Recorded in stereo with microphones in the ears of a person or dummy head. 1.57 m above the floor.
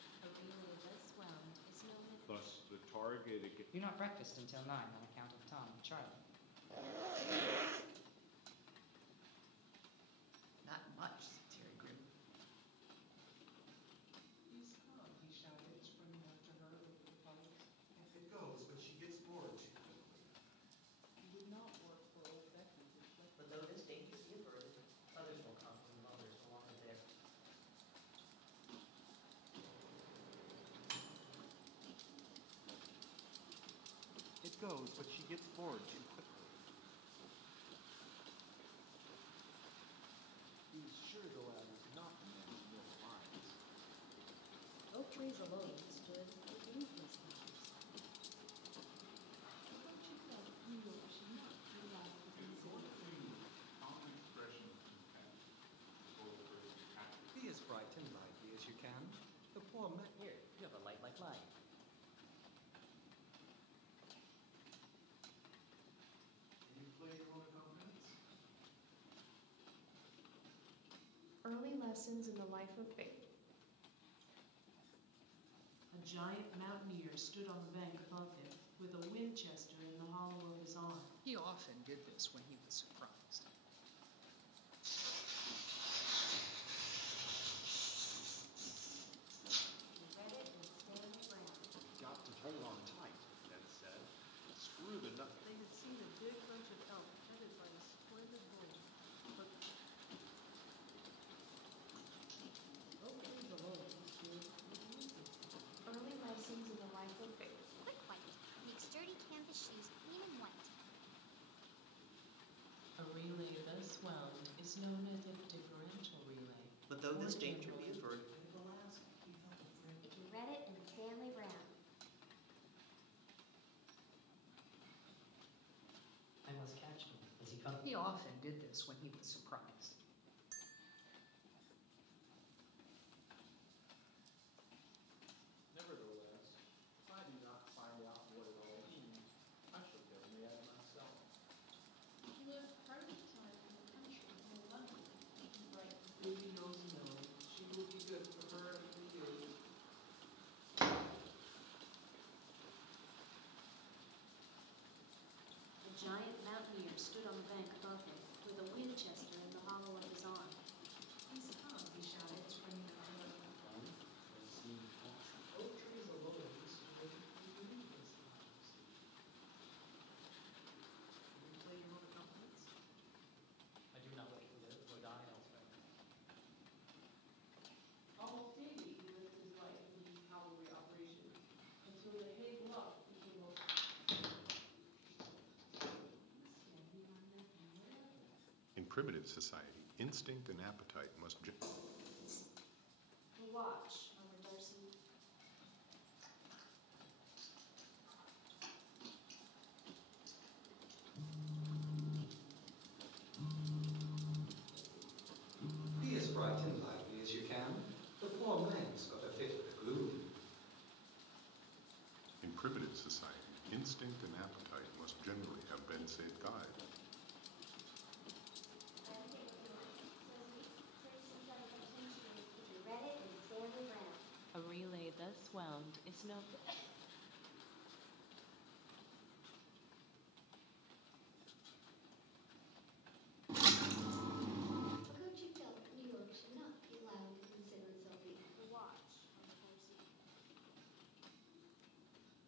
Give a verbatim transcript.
Thus, the target... Do not breakfast until nine on account of Tom and Charlie. Not much, said Terry Grimm. He's come, he shouted, springing up to her over the puddles. It goes, but she gets bored too quickly. He would not work for old Becky. But though this danger be averted, others will come when the mother is no longer there. It goes, but she gets bored too quickly. He's sure the lad is not the man who never lies. Oak trees alone stood beneath his eyes. What you felt you or she not be allowed to consider things. Common expression of contempt. Be as bright and lively as you can. The poor man... Here, you have a light like mine. Can you play your own accompaniments? Early lessons in the life of faith. A giant mountaineer stood on the bank above him, with a Winchester in the hollow of his arm. He often did this when he was surprised. He read it in Stanley Brown. We've got to hold on tight, Ned said. Screw the nut. They had seen a big bunch of elk headed by a splendid bull, but oak trees alone stood beneath his side. Early lessons in the life of faith. Quick White, make sturdy canvas shoes clean and white. A relay thus wound is known as a differential relay. But though this danger be averted, and at the last he felt afraid. If you read it in Stanley Brown. I must catch him as he comes. He often did this when he was surprised. Nevertheless, if I do not find out what it all means, I shall go mad myself. He lived part of his time in the country near London. He bright. The baby knows Millie. She will be good for her and for you. A giant mountaineer stood on the bank above him, with a Winchester in the hollow of his arm. He's come, he shouted, springing up to her. Come, let us meet in passing. Oak trees alone stood beneath his thighs. Can you play your own accompaniments? I do not wish to live or die elsewhere. Almost daily he risked his life in these cavalry operations, until the hay bluff became a... Notwithstanding on nothing whatever. In primitive society, instinct and appetite must... The watch, murmured Darcy. Be as bright and lively as you can. The poor man's got a fit of the gloom. In primitive society, instinct and appetite must generally have been said guide. I am Dangerfield, says he, creating synthetic penitentiary. If you read it in Stanley Brown. A relay thus wound is no... A coach who felt that New York should not be allowed to consider itself equal. The watch, murmured Darcy.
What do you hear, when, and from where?
0.2 s a woman speaking: 70° left (ahead or behind), 1.0 m
2.3 s a man speaking: 45° left (ahead or behind), 0.5 m
3.7 s a man speaking: 45° left (ahead or behind), 0.9 m
6.7 s a zipper: 15° right (ahead or behind), 0.6 m
10.6 s a woman speaking: 40° right (ahead or behind), 0.7 m
14.5 s a woman speaking: 45° left (ahead or behind), 2 m
18.1 s a man speaking: 15° right (ahead or behind), 4.5 m
21.2 s a woman speaking: 40° left (ahead or behind), 0.9 m
23.4 s a man speaking: 20° left (ahead or behind), 2.5 m
29.6 s a microwave: 45° right (ahead or behind), 0.9 m
34.4 s a man speaking: 10° right (ahead or behind), 0.6 m
40.7 s a man speaking: 15° right (ahead or behind), 0.6 m
44.8 s a woman speaking: 55° left (ahead or behind), 0.9 m
49.7 s a woman speaking: 35° right (ahead or behind), 1.9 m
52.4 s a man speaking: 80° left, 2.5 m
57.4 s a man speaking: 45° right (ahead or behind), 0.6 m
60.2 s a man speaking: 15° right (ahead or behind), 0.8 m
66.6 s a man speaking: 35° right (ahead or behind), 3.5 m
71.4 s a woman speaking: 40° right (ahead or behind), 1.1 m
75.9 s a woman speaking: 85° right, 1.5 m
81.2 s a woman speaking: 65° right (ahead or behind), 0.7 m
84.8 s tearing paper: 25° right (ahead or behind), 5 m
89.8 s a woman speaking: 85° left, 1.5 m
91.8 s a man speaking: centre (ahead or behind), 0.9 m
95.4 s a woman speaking: 65° left (ahead or behind), 0.9 m
99.6 s a crack: 35° right (ahead or behind), 3 m
102.9 s a woman speaking: 20° right (ahead or behind), 0.9 m
105.9 s a woman speaking: 5° right (ahead or behind), 1.5 m
107.8 s a woman speaking: 75° right (ahead or behind), 0.6 m
113.0 s a woman speaking: 65° right (ahead or behind), 1.3 m
116.9 s a man speaking: 90° right, 1.0 m
118.3 s a man speaking: 45° right (ahead or behind), 3.5 m
120.0 s a woman speaking: 20° left (ahead or behind), 1.9 m
126.5 s a man speaking: 75° left (ahead or behind), 3.5 m
127.8 s a woman speaking: 20° left (ahead or behind), 1.1 m
130.5 s a bell: 55° right (ahead or behind), 1.0 m
135.7 s a man speaking: 45° left (ahead or behind), 1.3 m
142.4 s a woman speaking: 55° left (ahead or behind), 3 m
146.2 s a woman speaking: 45° right (ahead or behind), 5 m
150.8 s a door slam: 15° right (ahead or behind), 0.5 m
155.8 s a woman speaking: 75° right (ahead or behind), 1.0 m
161.3 s a woman speaking: 80° left, 4 m
163.4 s a man speaking: 30° left (ahead or behind), 3.5 m
165.4 s a woman speaking: 65° left (ahead or behind), 2.5 m
171.3 s a man speaking: 80° left, 1.7 m
173.9 s a man speaking: 5° left (ahead or behind), 1.6 m
178.2 s a woman speaking: 65° right (ahead or behind), 4 m
183.6 s a crack: 70° left (ahead or behind), 2.5 m
186.3 s a woman speaking: 40° right (ahead or behind), 1.4 m
188.8 s a man speaking: 75° right (ahead or behind), 0.5 m
191.6 s keys jangling: 65° left (ahead or behind), 3 m
193.4 s a woman speaking: 25° right (ahead or behind), 3.5 m
196.2 s crushing: 15° right (ahead or behind), 4.5 m
201.2 s a phone buzzing: 20° left (ahead or behind), 0.9 m
206.0 s a man speaking: 40° right (ahead or behind), 5 m
212.4 s a man speaking: 80° right, 0.8 m
219.0 s a woman speaking: 40° right (ahead or behind), 3.5 m
222.6 s a woman speaking: 10° right (ahead or behind), 2.5 m
224.5 s a woman speaking: 5° left (ahead or behind), 0.6 m
226.5 s a sneeze: 20° left (ahead or behind), 0.6 m
233.5 s a splash: 20° right (ahead or behind), 0.7 m
235.1 s a woman speaking: 10° right (ahead or behind), 3.5 m
238.6 s a woman speaking: 75° left (ahead or behind), 0.8 m